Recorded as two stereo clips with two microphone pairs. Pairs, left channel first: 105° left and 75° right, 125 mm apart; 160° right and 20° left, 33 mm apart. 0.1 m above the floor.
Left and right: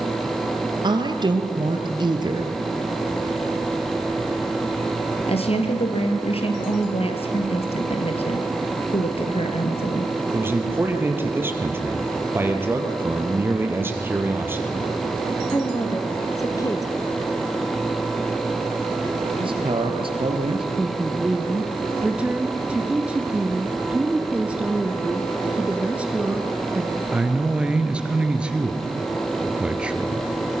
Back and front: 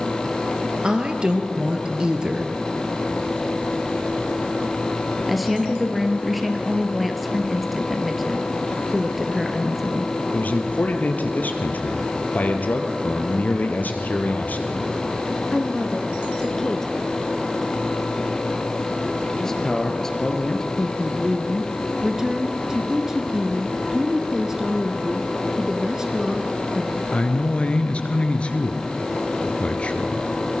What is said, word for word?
I don't want either. As she entered the room, Ruching only glanced from instant at Nixon, who looked at her uneasily. It was imported into this country by a drug firm merely as a curiosity. I love it, said Kate. This car is following. Return to each of you, duly placed on record, to the best love ever. I know I ain't as cunning as you, replied Shirley.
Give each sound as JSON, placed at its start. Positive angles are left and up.
{"t": 0.8, "sound": "a woman speaking", "azimuth_deg": -35, "distance_m": 1.9}
{"t": 5.3, "sound": "a woman speaking", "azimuth_deg": 105, "distance_m": 2.0}
{"t": 10.3, "sound": "a man speaking", "azimuth_deg": -145, "distance_m": 2.0}
{"t": 15.5, "sound": "a woman speaking", "azimuth_deg": 140, "distance_m": 1.3}
{"t": 19.4, "sound": "a man speaking", "azimuth_deg": -90, "distance_m": 2.5}
{"t": 20.8, "sound": "a woman speaking", "azimuth_deg": -10, "distance_m": 1.1}
{"t": 27.1, "sound": "a man speaking", "azimuth_deg": -150, "distance_m": 1.6}